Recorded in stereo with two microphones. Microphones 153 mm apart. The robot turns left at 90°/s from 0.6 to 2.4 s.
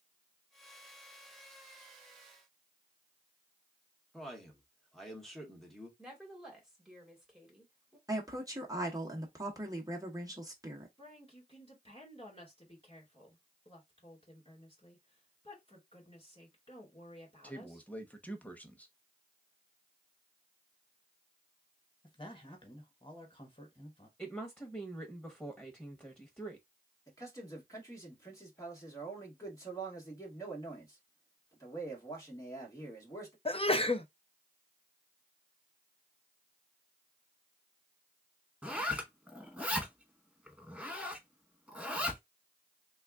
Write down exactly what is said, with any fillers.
I am. I am certain that you. Nevertheless, dear Miss Katie, I approach your idol in the properly reverential spirit. Frank, you can depend on us to be careful, Bluff told him earnestly. But for goodness sake, don't worry about Table us. Table was laid for two persons. If that happened, all our comfort and fun. It must have been written before eighteen thirty-three. The customs of countries and princes' palaces are only good so long as they give no annoyance. But the way of washing they have here is worse than...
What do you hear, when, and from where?
4.1 s a man speaking: centre (ahead or behind), 1.6 m
6.0 s a woman speaking: 5° right (ahead or behind), 1.9 m
8.1 s a woman speaking: 20° right (ahead or behind), 0.9 m
11.0 s a woman speaking: 35° left (ahead or behind), 2.5 m
17.4 s a man speaking: 10° left (ahead or behind), 0.8 m
22.0 s a man speaking: 30° left (ahead or behind), 1.2 m
24.2 s a woman speaking: 10° left (ahead or behind), 0.9 m
27.1 s a man speaking: 20° left (ahead or behind), 1.9 m
33.5 s a sneeze: 35° left (ahead or behind), 0.5 m
38.6 s a zipper: 10° right (ahead or behind), 1.1 m